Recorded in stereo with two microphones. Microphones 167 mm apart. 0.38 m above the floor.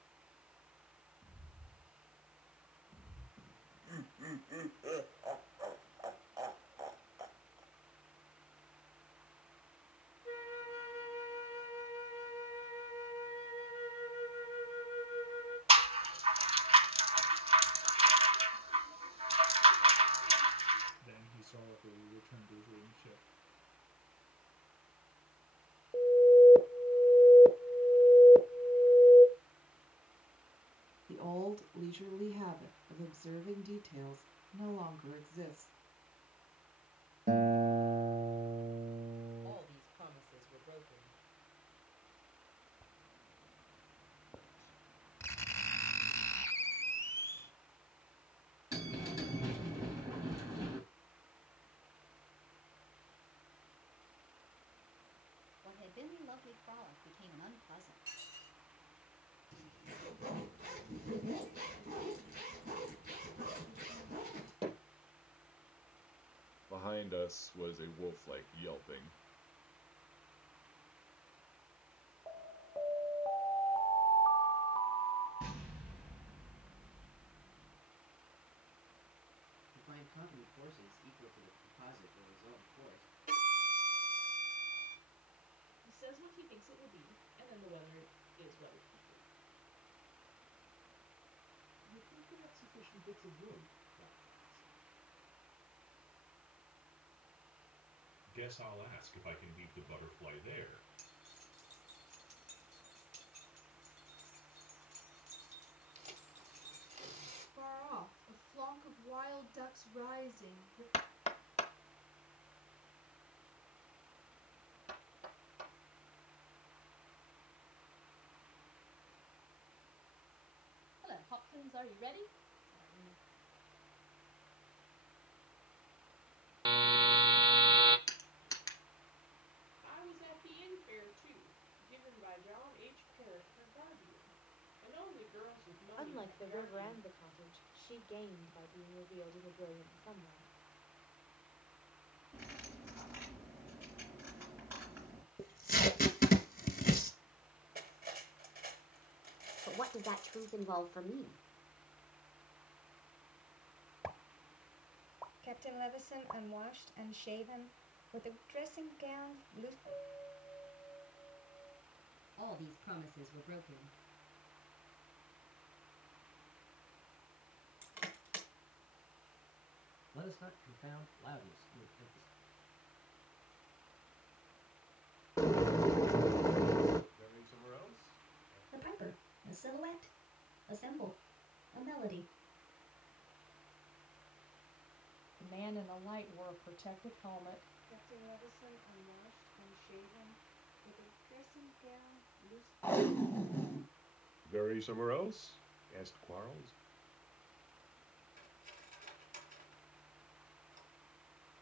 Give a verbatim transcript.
Then he sorrowfully returned to his wooden ship. The old, leisurely habit of observing details no longer exists. All these promises were broken. What had been a lovely frolic became an unpleasant. Behind us was a wolf-like yelping. To find company forces equal to the composite of his own force. He says what he thinks it will be, and then the weather is what it will be. You think we have sufficient bits of wood? Doctor asked. Guess I'll ask if I can leave the butterfly there. Far off, a flock of wild ducks rising. Hello, Hopkins, are you ready? Sorry. I was at the inn fair too, given by John H. Parrott, her guardian. And only girls with money. Unlike the river and the cottage, she gained by being revealed in the brilliant sunlight. But what does that truth involve for me? Captain Levison, unwashed, unshaven, with a dressing gown loose. All these promises were broken. Let us not confound loudness with emphasis. Going somewhere else? The prepper, a silhouette, a symbol, a melody. The man in the light wore a protective helmet. Captain Levison, unwashed, unshaven, with a dressing gown loose. Very somewhere else? Asked Quarles.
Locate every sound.
1.2 s footsteps: 15° left (ahead or behind), 2.5 m; by 3.3 s 20° right (ahead or behind), 3.5 m
3.4 s laughter: 20° right (ahead or behind), 1.7 m
10.2 s a flute: 40° left (ahead or behind), 1.1 m
15.7 s a rattle: 35° right (ahead or behind), 0.9 m
21.0 s a man speaking: 70° right (ahead or behind), 4 m
25.9 s an alarm: 25° left (ahead or behind), 0.8 m
31.1 s a woman speaking: 35° right (ahead or behind), 2.5 m
37.3 s a guitar: 55° right (ahead or behind), 0.8 m
39.4 s a woman speaking: 45° right (ahead or behind), 2 m
42.8 s writing: 15° left (ahead or behind), 0.7 m
48.7 s a bell: 20° right (ahead or behind), 3 m
55.6 s a woman speaking: 40° right (ahead or behind), 2 m
58.1 s dishes clattering: 20° right (ahead or behind), 4.5 m
59.5 s a zipper: 55° right (ahead or behind), 4.5 m
64.6 s hammering: 35° right (ahead or behind), 5.5 m
66.7 s a man speaking: 15° left (ahead or behind), 1.0 m
72.3 s an alarm: 30° left (ahead or behind), 2.5 m
75.4 s an explosion: 5° right (ahead or behind), 3 m
79.8 s a man speaking: 45° right (ahead or behind), 4.5 m
83.3 s a violin: 55° right (ahead or behind), 1.0 m
85.8 s a woman speaking: 50° right (ahead or behind), 4 m
91.8 s a man speaking: 45° right (ahead or behind), 4.5 m
98.3 s a man speaking: 40° right (ahead or behind), 7 m
101.0 s keys jangling: 45° right (ahead or behind), 4.5 m
106.0 s tearing paper: 45° right (ahead or behind), 2 m
107.6 s a woman speaking: 30° right (ahead or behind), 5.5 m
110.9 s knocking: 40° left (ahead or behind), 0.9 m
114.9 s knocking: 50° right (ahead or behind), 6 m
121.0 s a woman speaking: 25° right (ahead or behind), 2 m
126.7 s a buzzer: 25° right (ahead or behind), 0.6 m
128.1 s crushing: 20° left (ahead or behind), 1.9 m
129.8 s a woman speaking: 35° right (ahead or behind), 6 m
136.0 s a woman speaking: 25° left (ahead or behind), 1.2 m
142.3 s cutlery clinking: 15° right (ahead or behind), 4 m
145.4 s tape being pulled: 60° left (ahead or behind), 1.2 m
147.8 s cutlery clinking: 65° right (ahead or behind), 1.1 m
149.7 s a woman speaking: 25° left (ahead or behind), 1.4 m
154.0 s a pop: centre (ahead or behind), 0.8 m
155.4 s a woman speaking: 50° right (ahead or behind), 1.4 m
159.8 s a piano: 40° right (ahead or behind), 7 m
162.4 s a woman speaking: 70° right (ahead or behind), 3.5 m
167.8 s crushing: 15° right (ahead or behind), 3 m
170.1 s a man speaking: 35° left (ahead or behind), 2.5 m
175.4 s boiling: 20° left (ahead or behind), 1.0 m
177.1 s a man speaking: 15° left (ahead or behind), 2.5 m
178.7 s a woman speaking: 60° right (ahead or behind), 2 m
185.4 s a woman speaking: 30° left (ahead or behind), 2.5 m
187.9 s a woman speaking: 50° right (ahead or behind), 5 m
192.8 s tape being pulled: 10° left (ahead or behind), 1.1 m
194.4 s a man speaking: centre (ahead or behind), 1.6 m
198.4 s cutlery clinking: 50° right (ahead or behind), 2 m